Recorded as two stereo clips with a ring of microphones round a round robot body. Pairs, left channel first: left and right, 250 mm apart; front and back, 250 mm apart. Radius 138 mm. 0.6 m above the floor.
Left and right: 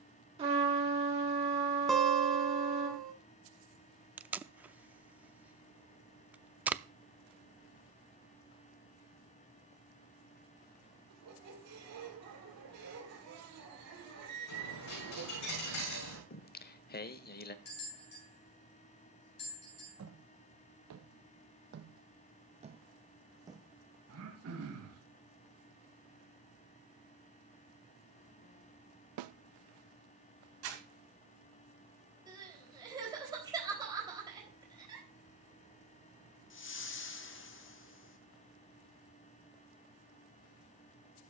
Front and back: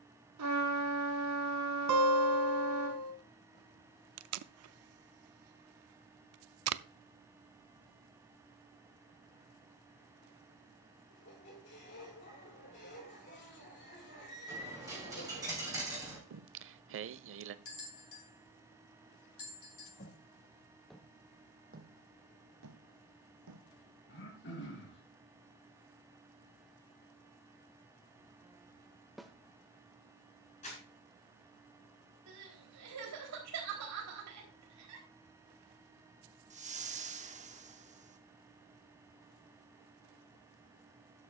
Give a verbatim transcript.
Hej, jag gillar...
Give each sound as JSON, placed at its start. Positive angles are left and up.
{"t": 0.4, "sound": "a trumpet", "azimuth_deg": -155, "distance_m": 6.0}
{"t": 1.9, "sound": "a guitar", "azimuth_deg": 180, "distance_m": 1.7}
{"t": 4.2, "sound": "tape being pulled", "azimuth_deg": -175, "distance_m": 0.5}
{"t": 11.1, "sound": "a squeak", "azimuth_deg": -55, "distance_m": 5.5}
{"t": 14.5, "sound": "a dropped coin", "azimuth_deg": 105, "distance_m": 4.5}
{"t": 16.3, "sound": "singing", "azimuth_deg": 140, "distance_m": 0.7}
{"t": 17.6, "sound": "a bell", "azimuth_deg": 35, "distance_m": 5.5}
{"t": 20.0, "sound": "footsteps", "azimuth_deg": -60, "distance_m": 1.1}
{"t": 24.1, "sound": "throat clearing", "azimuth_deg": -50, "distance_m": 3.5}
{"t": 29.2, "sound": "a snare drum", "azimuth_deg": -90, "distance_m": 0.6}
{"t": 30.6, "sound": "crumpling", "azimuth_deg": -65, "distance_m": 6.5}
{"t": 32.3, "sound": "crying", "azimuth_deg": -165, "distance_m": 4.0}
{"t": 36.5, "sound": "a whoosh", "azimuth_deg": 120, "distance_m": 1.1}